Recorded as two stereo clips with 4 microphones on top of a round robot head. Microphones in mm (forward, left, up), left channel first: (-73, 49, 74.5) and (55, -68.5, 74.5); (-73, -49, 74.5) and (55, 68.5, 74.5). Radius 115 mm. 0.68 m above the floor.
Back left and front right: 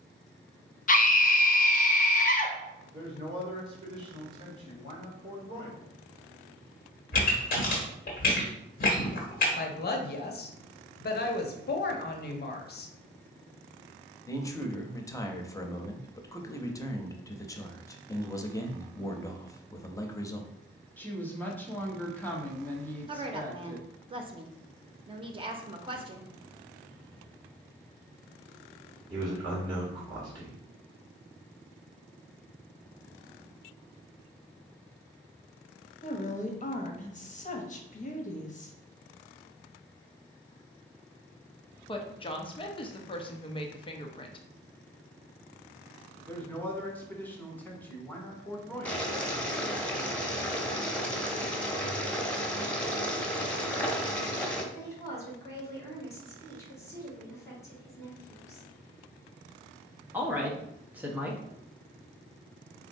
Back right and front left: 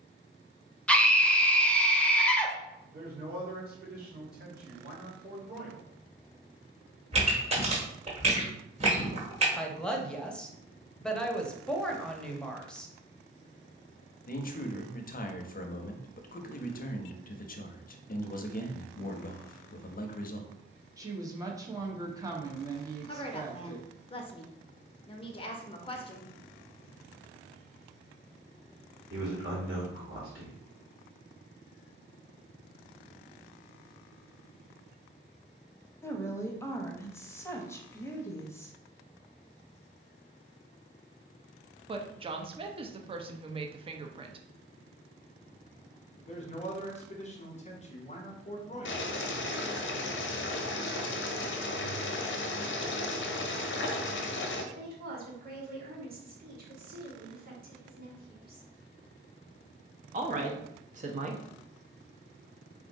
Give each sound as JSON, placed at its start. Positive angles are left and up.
{"t": 0.9, "sound": "a scream", "azimuth_deg": 140, "distance_m": 0.8}
{"t": 2.8, "sound": "a man speaking", "azimuth_deg": 20, "distance_m": 2.0}
{"t": 7.1, "sound": "a pop", "azimuth_deg": 95, "distance_m": 1.4}
{"t": 9.6, "sound": "a woman speaking", "azimuth_deg": 140, "distance_m": 0.9}
{"t": 14.3, "sound": "a man speaking", "azimuth_deg": -155, "distance_m": 0.7}
{"t": 21.0, "sound": "a woman speaking", "azimuth_deg": 75, "distance_m": 1.0}
{"t": 23.1, "sound": "a woman speaking", "azimuth_deg": -90, "distance_m": 0.7}
{"t": 29.1, "sound": "a man speaking", "azimuth_deg": 30, "distance_m": 2.5}
{"t": 36.0, "sound": "a woman speaking", "azimuth_deg": 155, "distance_m": 0.9}
{"t": 41.9, "sound": "a woman speaking", "azimuth_deg": 90, "distance_m": 0.6}
{"t": 46.2, "sound": "a man speaking", "azimuth_deg": -145, "distance_m": 1.1}
{"t": 48.9, "sound": "boiling", "azimuth_deg": -140, "distance_m": 0.7}
{"t": 54.7, "sound": "a woman speaking", "azimuth_deg": 65, "distance_m": 1.7}
{"t": 60.1, "sound": "a woman speaking", "azimuth_deg": 35, "distance_m": 1.1}